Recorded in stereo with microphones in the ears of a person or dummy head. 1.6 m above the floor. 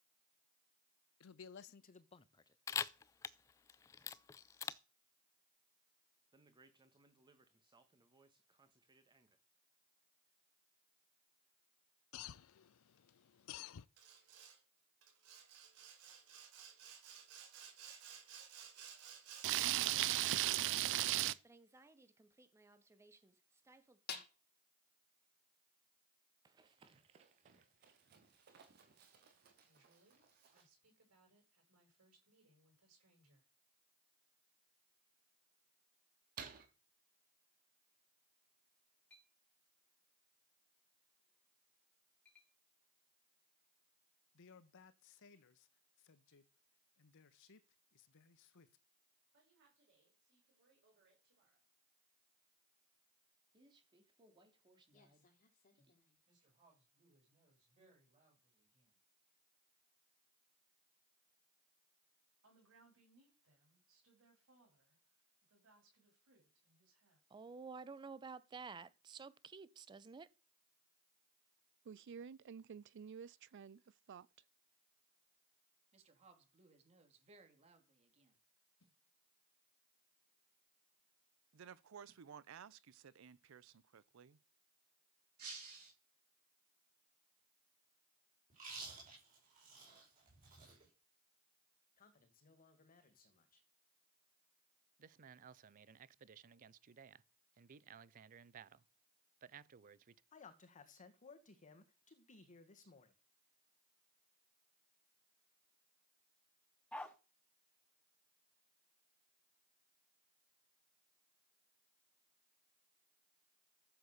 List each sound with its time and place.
1.2 s a man speaking: 75° left (ahead or behind), 0.6 m; by 2.6 s 20° left (ahead or behind), 1.0 m
2.7 s a camera shutter: 20° left (ahead or behind), 0.6 m
6.3 s a man speaking: 25° right (ahead or behind), 1.7 m
12.1 s a cough: 80° left, 0.5 m
14.0 s sawing: 80° right, 5 m
19.4 s boiling: 70° right (ahead or behind), 0.7 m
21.4 s a woman speaking: 15° right (ahead or behind), 2.0 m
24.1 s a snare drum: 55° left (ahead or behind), 1.5 m
26.4 s running footsteps: 20° right (ahead or behind), 1.9 m; by 30.6 s 45° right (ahead or behind), 4 m
29.6 s a woman speaking: 85° right, 7.5 m
36.4 s a door slam: 50° right (ahead or behind), 2.5 m
39.1 s a clink: 5° left (ahead or behind), 4 m
44.3 s a man speaking: 65° left (ahead or behind), 1.5 m
49.3 s a woman speaking: 60° right (ahead or behind), 7 m
53.5 s a man speaking: 25° right (ahead or behind), 3 m
54.9 s a woman speaking: 45° left (ahead or behind), 3.5 m
56.3 s a woman speaking: 35° right (ahead or behind), 7.5 m
62.4 s a woman speaking: 70° right (ahead or behind), 8.5 m
67.3 s a woman speaking: 25° right (ahead or behind), 0.9 m
71.8 s a woman speaking: 60° right (ahead or behind), 0.6 m
75.9 s a woman speaking: 35° right (ahead or behind), 3.5 m
78.8 s a whoosh: 90° left, 2.5 m
81.5 s a woman speaking: 70° right (ahead or behind), 0.9 m
85.4 s breaking glass: 50° right (ahead or behind), 8 m
88.5 s chewing: 40° right (ahead or behind), 7.5 m
92.0 s a man speaking: 45° left (ahead or behind), 2 m
95.0 s a man speaking: 45° right (ahead or behind), 1.0 m
100.3 s a man speaking: 40° left (ahead or behind), 1.6 m
106.9 s a dog barking: 5° left (ahead or behind), 1.1 m